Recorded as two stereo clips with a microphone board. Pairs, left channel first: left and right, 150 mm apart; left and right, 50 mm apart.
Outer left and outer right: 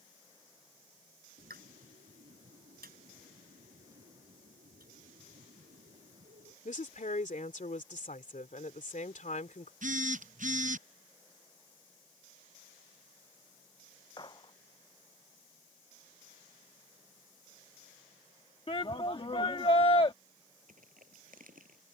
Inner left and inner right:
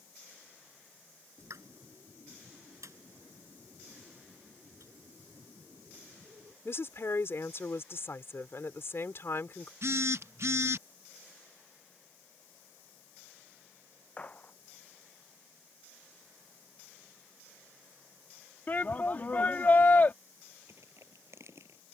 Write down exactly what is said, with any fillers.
Missus Perry's answer was decisive, and at the same time concluded.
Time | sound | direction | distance
1.4 | a pop | 85° right | ?
6.7 | a woman speaking | 60° left (ahead or behind) | ?
9.8 | a phone buzzing | 60° right (ahead or behind) | ?
14.2 | a gunshot | 30° left (ahead or behind) | ?
18.7 | a shout | 40° left (ahead or behind) | ?
20.7 | crushing | 65° right (ahead or behind) | ?